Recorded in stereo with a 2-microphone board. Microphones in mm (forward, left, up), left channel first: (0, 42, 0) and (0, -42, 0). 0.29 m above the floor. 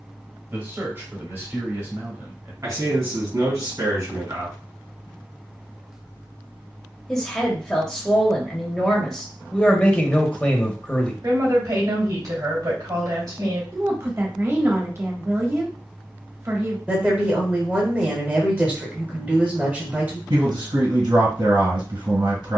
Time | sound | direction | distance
0.5 | a man speaking | 25° right (ahead or behind) | 1.5 m
2.6 | a man speaking | 40° right (ahead or behind) | 2 m
7.1 | a woman speaking | 5° left (ahead or behind) | 1.0 m
9.5 | a man speaking | 15° left (ahead or behind) | 0.9 m
11.2 | a woman speaking | 45° right (ahead or behind) | 2.5 m
13.7 | a woman speaking | 30° right (ahead or behind) | 1.2 m
16.9 | a woman speaking | 20° right (ahead or behind) | 1.2 m
20.3 | a man speaking | 55° right (ahead or behind) | 2.5 m